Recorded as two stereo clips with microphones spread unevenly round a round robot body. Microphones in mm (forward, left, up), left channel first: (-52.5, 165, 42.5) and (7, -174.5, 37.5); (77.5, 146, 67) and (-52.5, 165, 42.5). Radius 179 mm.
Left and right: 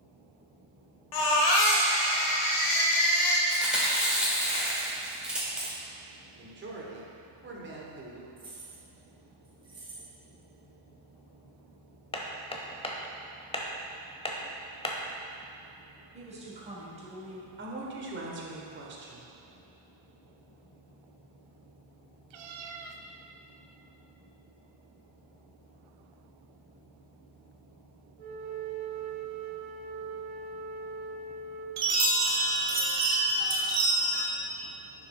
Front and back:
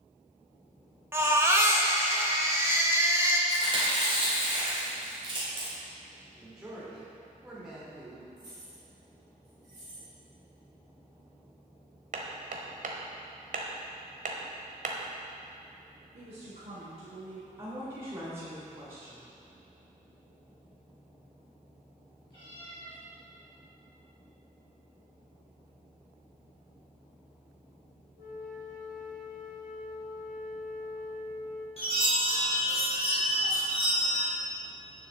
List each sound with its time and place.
1.1 s a baby crying: 105° left, 1.7 m
3.5 s chewing: 165° right, 2 m
6.3 s a man speaking: 115° right, 1.6 m
8.4 s keys jangling: 155° right, 3 m
12.1 s hammering: 175° left, 0.9 m
16.1 s a woman speaking: 150° right, 3 m
17.6 s a woman speaking: 130° right, 1.7 m
22.3 s a cat meowing: 80° right, 0.9 m
28.2 s a flute: 15° right, 0.7 m
31.8 s a chime: 65° right, 1.6 m